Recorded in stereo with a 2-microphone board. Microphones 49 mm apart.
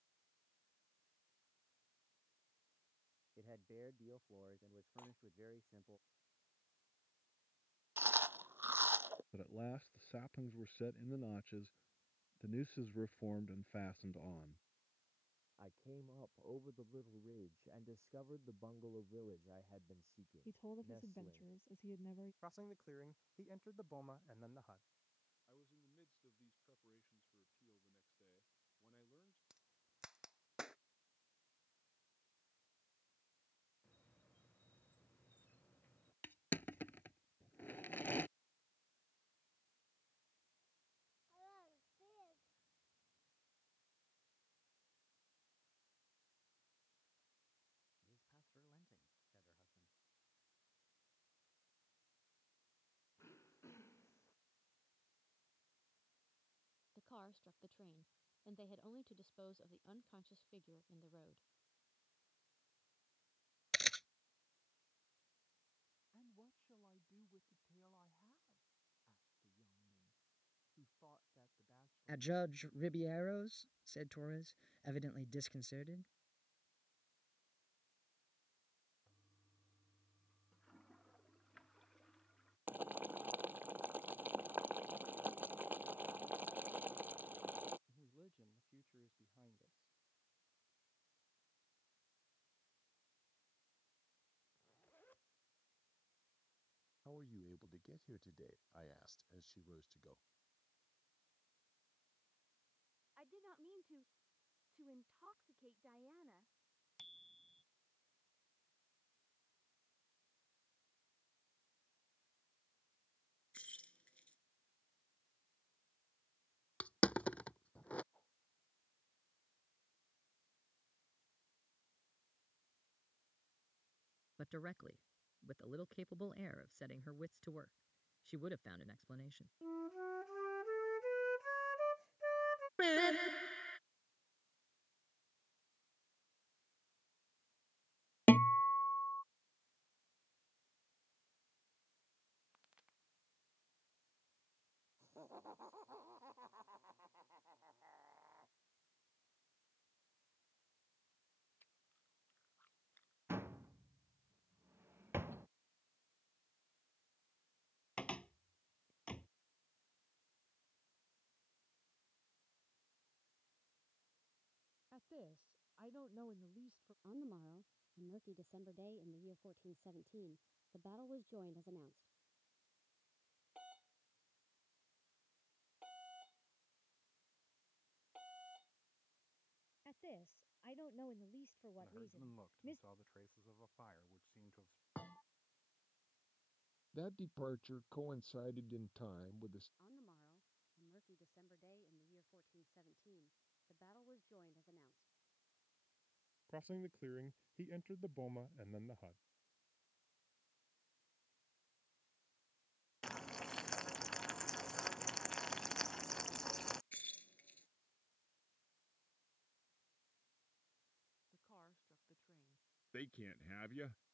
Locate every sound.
3.4 s a man speaking: 70° right (ahead or behind)
5.0 s cutlery clinking: 50° left (ahead or behind)
8.0 s chewing: 55° right (ahead or behind)
9.3 s a man speaking: 35° left (ahead or behind)
15.6 s a man speaking: 75° right (ahead or behind)
20.4 s a woman speaking: 55° left (ahead or behind)
22.4 s a man speaking: centre (ahead or behind)
25.5 s a man speaking: 30° left (ahead or behind)
29.5 s a crack: 10° right (ahead or behind)
33.8 s a squeak: 45° left (ahead or behind)
36.2 s crushing: 50° left (ahead or behind)
41.3 s a child speaking: 10° left (ahead or behind)
48.0 s a man speaking: 75° left (ahead or behind)
53.2 s throat clearing: 85° left
57.0 s a woman speaking: 20° left (ahead or behind)
63.7 s a camera shutter: 5° left (ahead or behind)
66.1 s a woman speaking: 25° left (ahead or behind)
72.1 s a man speaking: 10° left (ahead or behind)
79.1 s a toilet flushing: 10° left (ahead or behind)
82.7 s boiling: 40° right (ahead or behind)
87.9 s a man speaking: 15° right (ahead or behind)
94.5 s a zipper: 45° left (ahead or behind)
97.0 s a man speaking: 10° left (ahead or behind)
103.2 s a woman speaking: 20° right (ahead or behind)
107.0 s a bicycle bell: 10° left (ahead or behind)
113.5 s keys jangling: 30° left (ahead or behind)
116.8 s crushing: 30° left (ahead or behind)
118.1 s a whoosh: 25° left (ahead or behind)
124.4 s a man speaking: 5° left (ahead or behind)
129.6 s a flute: 5° right (ahead or behind)
132.8 s singing: 15° left (ahead or behind)
138.3 s a guitar: 40° left (ahead or behind)
142.5 s a pop: 20° right (ahead or behind)
145.0 s laughter: 70° right (ahead or behind)
151.6 s chewing: 45° left (ahead or behind)
153.3 s a door slam: 55° right (ahead or behind)
158.0 s a cupboard door: 25° left (ahead or behind)
164.9 s a woman speaking: 30° right (ahead or behind)
167.0 s a woman speaking: 60° right (ahead or behind)
173.6 s a doorbell: 25° right (ahead or behind)
179.8 s a woman speaking: 55° left (ahead or behind)
181.8 s a man speaking: 30° left (ahead or behind)
184.9 s a thud: 35° left (ahead or behind)
186.9 s a man speaking: 20° left (ahead or behind)
189.8 s a woman speaking: 80° left
196.5 s a man speaking: 35° right (ahead or behind)
203.0 s frying: 15° left (ahead or behind)
206.9 s keys jangling: 35° left (ahead or behind)
211.3 s a woman speaking: 45° left (ahead or behind)
212.9 s a man speaking: 30° left (ahead or behind)